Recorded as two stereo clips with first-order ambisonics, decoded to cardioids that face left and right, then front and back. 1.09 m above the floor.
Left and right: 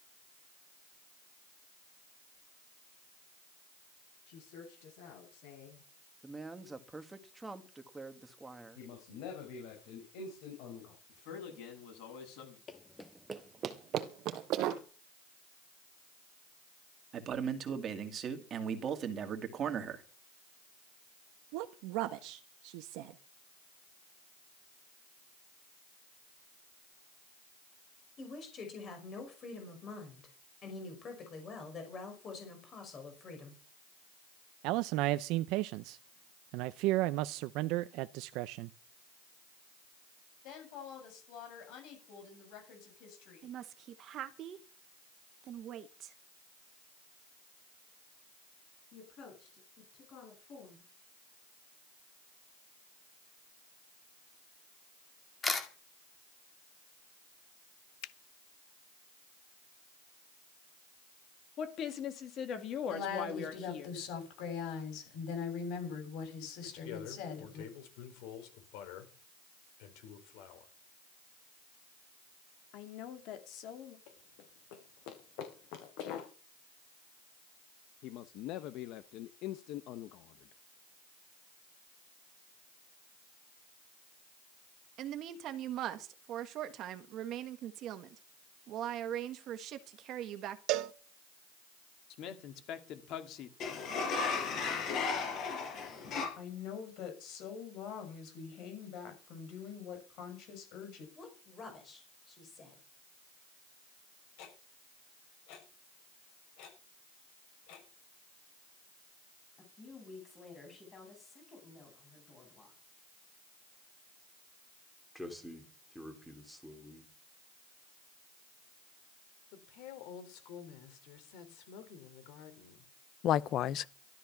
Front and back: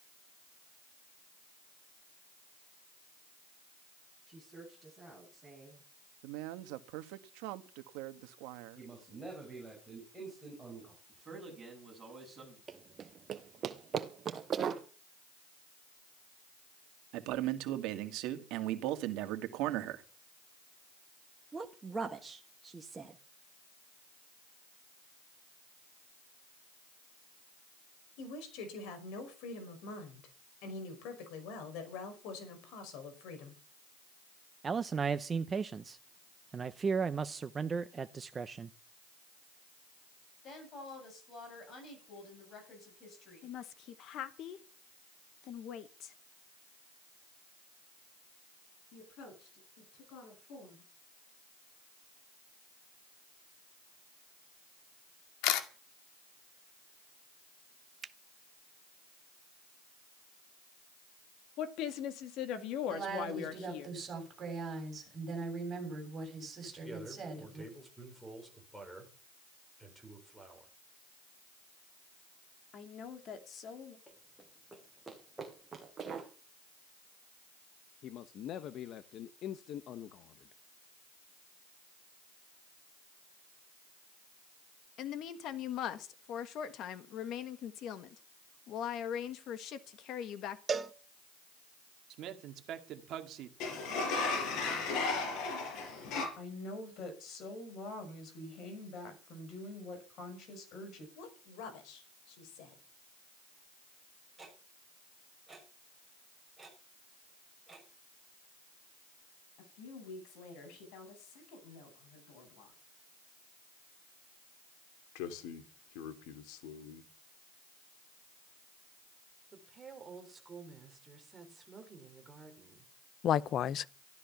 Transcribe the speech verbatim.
She searched us out, saying, "The man's a perfect trump," declared the squire. "He must never be left an instant uncocked." Ferligan was always some... I put him into a bathing suit, and we both endeavored to corner her. "What rubbish," she said. He wished her to have no freedom of mind, and he knew perfectly well that Ralph was an apostle of freedom. Alice and I have seen patients, and I fear I must surrender at discretion. Then followed a slaughter unequaled in the records of history. They must keep happy, then wait. He approached. It took on a form. What business is it of yours why we are here? I lifted up those soft gray eyes, and then I remembered what his sister Together, had said. Four tablespoonfuls of butter and two of flour. I know that so... He must never be left an instant unguarded. In the meantime, you must, for a short time, remain in concealment, while I arrange for a ship to carry you back to... Smith inspected Pugsy. I know that so long as we hang back from doing what conscience urges... What rubbish, she said. A few weeks later, she found a second note on her door block. Jessie, he repeated slowly. The pale old schoolmaster sat smoking in the garden. Likewise.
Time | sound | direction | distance
4.3 | a woman speaking | 90° left | 10 m
6.2 | a man speaking | 170° right | 1.4 m
8.8 | a man speaking | 95° left | 4.5 m
11.1 | a man speaking | 105° left | 8.5 m
12.7 | running footsteps | 130° left | 1.2 m
17.1 | a man speaking | 150° right | 1.9 m
21.5 | a woman speaking | 100° right | 1.2 m
28.2 | a woman speaking | 30° left | 5 m
34.6 | a man speaking | 110° right | 0.5 m
40.4 | a woman speaking | 60° left | 8.5 m
43.4 | a woman speaking | 45° right | 1.3 m
48.9 | a woman speaking | 40° left | 10 m
55.4 | a camera shutter | 15° left | 2 m
58.0 | a finger snap | 105° left | 0.6 m
61.6 | a woman speaking | 40° left | 2.5 m
62.9 | a woman speaking | 115° left | 7.5 m
66.6 | a man speaking | 90° left | 4.5 m
72.7 | a woman speaking | 55° left | 2.5 m
74.1 | running footsteps | 80° left | 4 m
78.0 | a man speaking | 50° left | 0.8 m
85.0 | a woman speaking | 45° right | 1.5 m
90.7 | a cowbell | 110° right | 0.8 m
92.1 | a man speaking | 135° left | 2 m
93.6 | a sliding door | 40° left | 6 m
96.4 | a woman speaking | 55° left | 6.5 m
101.2 | a woman speaking | 25° left | 5 m
104.4 | ticking | 95° left | 7 m
109.6 | a woman speaking | 20° left | 7.5 m
115.2 | a man speaking | 5° left | 2.5 m
119.5 | a woman speaking | 105° left | 3 m
123.2 | a woman speaking | 50° left | 0.6 m